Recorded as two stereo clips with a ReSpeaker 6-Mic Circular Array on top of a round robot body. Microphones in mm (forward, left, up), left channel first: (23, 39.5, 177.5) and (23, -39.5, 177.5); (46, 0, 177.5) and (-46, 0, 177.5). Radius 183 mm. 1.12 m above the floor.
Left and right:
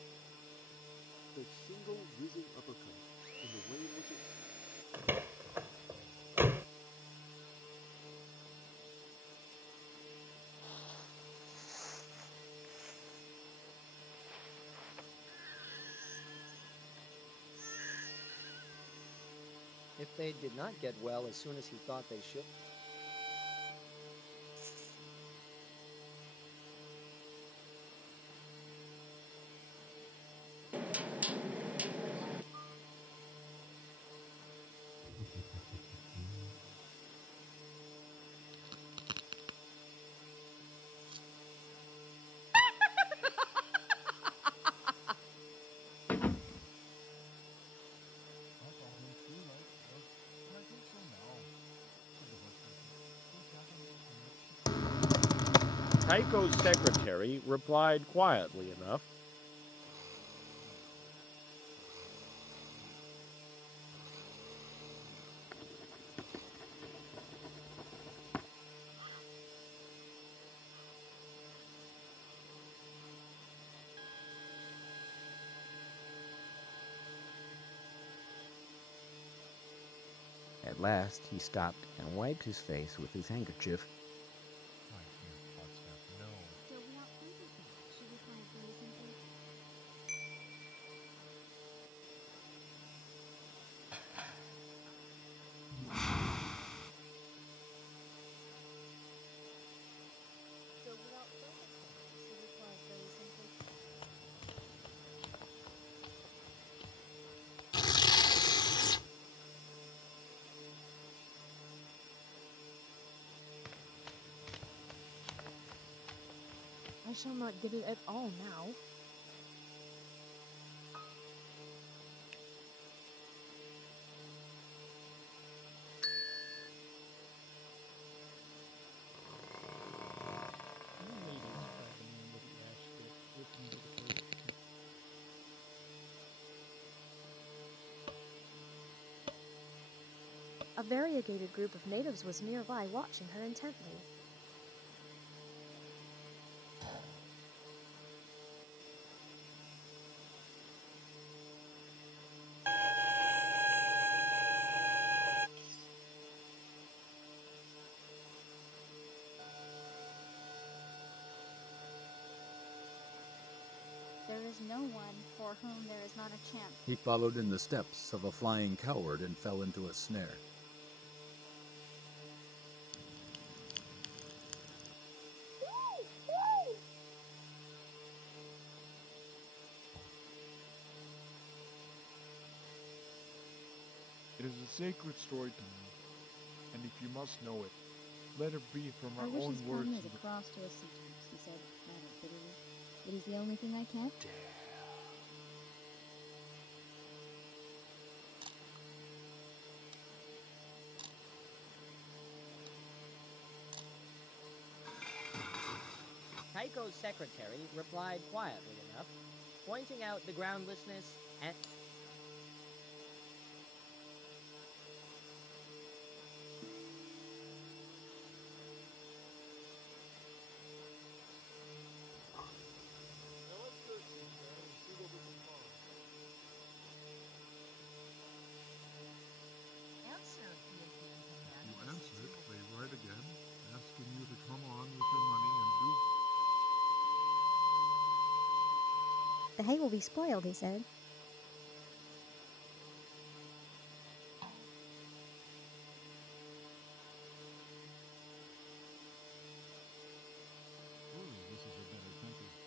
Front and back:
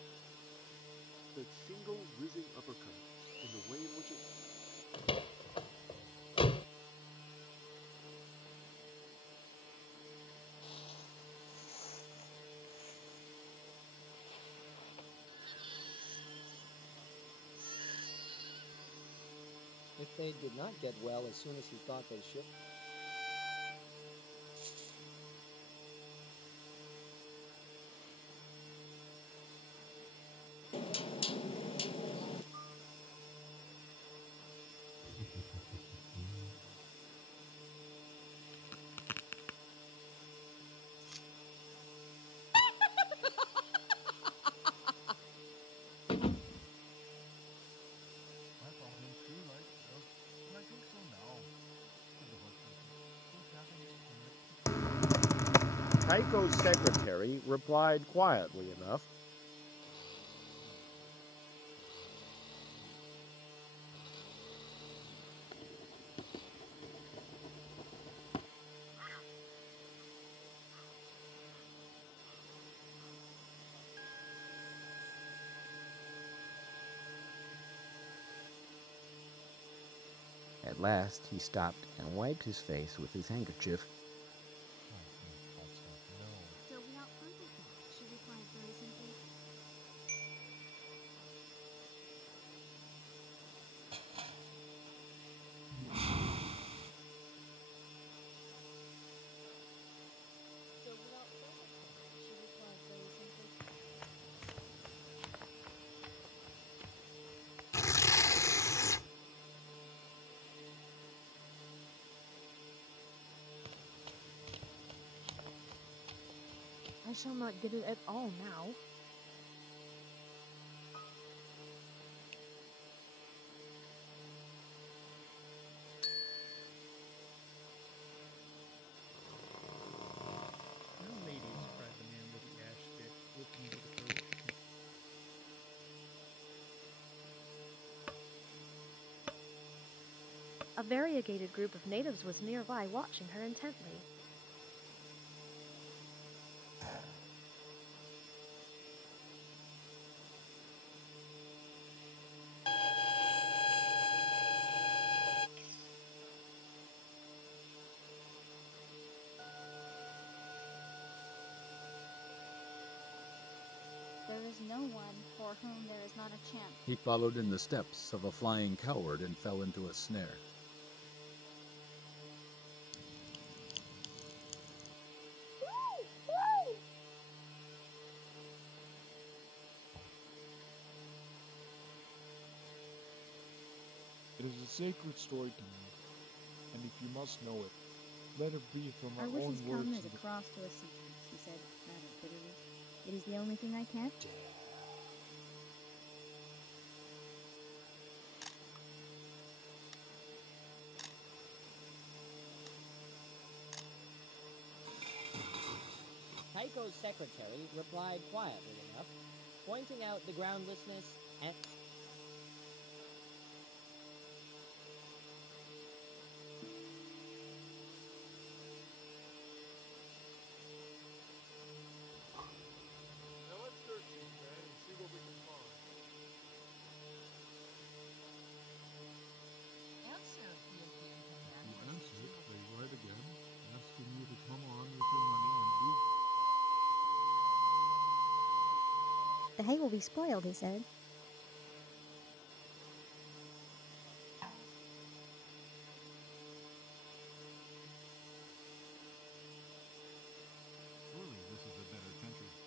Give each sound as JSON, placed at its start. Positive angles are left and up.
{"t": 1.4, "sound": "a man speaking", "azimuth_deg": 100}
{"t": 3.2, "sound": "a blender", "azimuth_deg": -15}
{"t": 4.9, "sound": "a door slam", "azimuth_deg": -25}
{"t": 10.6, "sound": "footsteps", "azimuth_deg": 25}
{"t": 15.3, "sound": "a baby crying", "azimuth_deg": -155}
{"t": 20.0, "sound": "a man speaking", "azimuth_deg": 5}
{"t": 22.5, "sound": "a violin", "azimuth_deg": -90}
{"t": 24.6, "sound": "a dropped coin", "azimuth_deg": -155}
{"t": 30.7, "sound": "knocking", "azimuth_deg": -15}
{"t": 32.5, "sound": "a piano", "azimuth_deg": -140}
{"t": 35.0, "sound": "laughter", "azimuth_deg": -105}
{"t": 38.5, "sound": "a crack", "azimuth_deg": -65}
{"t": 41.0, "sound": "keys jangling", "azimuth_deg": -90}
{"t": 42.5, "sound": "laughter", "azimuth_deg": -15}
{"t": 46.1, "sound": "a thud", "azimuth_deg": 25}
{"t": 48.6, "sound": "a man speaking", "azimuth_deg": 105}
{"t": 54.7, "sound": "typing on a keyboard", "azimuth_deg": 60}
{"t": 56.1, "sound": "a man speaking", "azimuth_deg": 30}
{"t": 59.8, "sound": "a blender", "azimuth_deg": -40}
{"t": 65.5, "sound": "writing", "azimuth_deg": 20}
{"t": 69.0, "sound": "a bird", "azimuth_deg": -105}
{"t": 74.0, "sound": "a violin", "azimuth_deg": -120}
{"t": 80.6, "sound": "a man speaking", "azimuth_deg": 135}
{"t": 84.9, "sound": "a man speaking", "azimuth_deg": 170}
{"t": 86.7, "sound": "a woman speaking", "azimuth_deg": -90}
{"t": 90.1, "sound": "a chime", "azimuth_deg": -175}
{"t": 93.9, "sound": "crushing", "azimuth_deg": -165}
{"t": 95.7, "sound": "a whoosh", "azimuth_deg": 175}
{"t": 100.8, "sound": "a woman speaking", "azimuth_deg": -35}
{"t": 103.6, "sound": "running footsteps", "azimuth_deg": 75}
{"t": 107.7, "sound": "tearing paper", "azimuth_deg": 60}
{"t": 113.7, "sound": "running footsteps", "azimuth_deg": -175}
{"t": 117.0, "sound": "a woman speaking", "azimuth_deg": -130}
{"t": 120.9, "sound": "a piano", "azimuth_deg": -20}
{"t": 122.3, "sound": "a finger snap", "azimuth_deg": -175}
{"t": 126.0, "sound": "a bell", "azimuth_deg": 15}
{"t": 129.1, "sound": "a zipper", "azimuth_deg": 25}
{"t": 131.0, "sound": "a man speaking", "azimuth_deg": -100}
{"t": 133.5, "sound": "a crack", "azimuth_deg": -100}
{"t": 138.1, "sound": "a clunk", "azimuth_deg": -105}
{"t": 140.8, "sound": "a woman speaking", "azimuth_deg": -110}
{"t": 146.8, "sound": "a gunshot", "azimuth_deg": -120}
{"t": 152.7, "sound": "a violin", "azimuth_deg": -25}
{"t": 155.6, "sound": "cutlery clinking", "azimuth_deg": -105}
{"t": 159.4, "sound": "a violin", "azimuth_deg": -105}
{"t": 164.3, "sound": "a woman speaking", "azimuth_deg": 45}
{"t": 166.9, "sound": "a man speaking", "azimuth_deg": -45}
{"t": 172.9, "sound": "dripping", "azimuth_deg": 15}
{"t": 175.6, "sound": "a bird", "azimuth_deg": -75}
{"t": 179.9, "sound": "knocking", "azimuth_deg": -130}
{"t": 184.4, "sound": "a man speaking", "azimuth_deg": -165}
{"t": 189.2, "sound": "a woman speaking", "azimuth_deg": 65}
{"t": 194.2, "sound": "whispering", "azimuth_deg": -165}
{"t": 198.4, "sound": "a camera shutter", "azimuth_deg": -90}
{"t": 204.8, "sound": "dishes clattering", "azimuth_deg": 170}
{"t": 206.5, "sound": "a man speaking", "azimuth_deg": 175}
{"t": 211.6, "sound": "a bell", "azimuth_deg": 90}
{"t": 216.6, "sound": "a guitar", "azimuth_deg": -65}
{"t": 222.1, "sound": "breathing", "azimuth_deg": 140}
{"t": 223.5, "sound": "a man speaking", "azimuth_deg": -100}
{"t": 230.0, "sound": "a woman speaking", "azimuth_deg": -140}
{"t": 231.4, "sound": "a man speaking", "azimuth_deg": 175}
{"t": 235.0, "sound": "a violin", "azimuth_deg": 125}
{"t": 239.6, "sound": "a woman speaking", "azimuth_deg": 45}
{"t": 244.4, "sound": "a snare drum", "azimuth_deg": -115}
{"t": 251.1, "sound": "a man speaking", "azimuth_deg": -105}